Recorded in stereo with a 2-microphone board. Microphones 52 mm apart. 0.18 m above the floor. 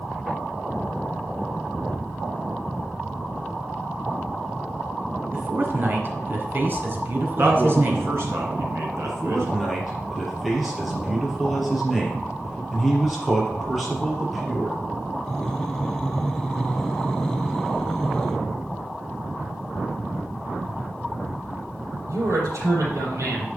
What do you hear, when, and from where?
5.3 s a man speaking: 40° right (ahead or behind), 2 m
7.4 s a man speaking: 55° right (ahead or behind), 2.5 m
9.0 s a man speaking: centre (ahead or behind), 4.5 m
15.3 s breathing: 10° left (ahead or behind), 0.8 m
22.1 s a man speaking: 75° right (ahead or behind), 5 m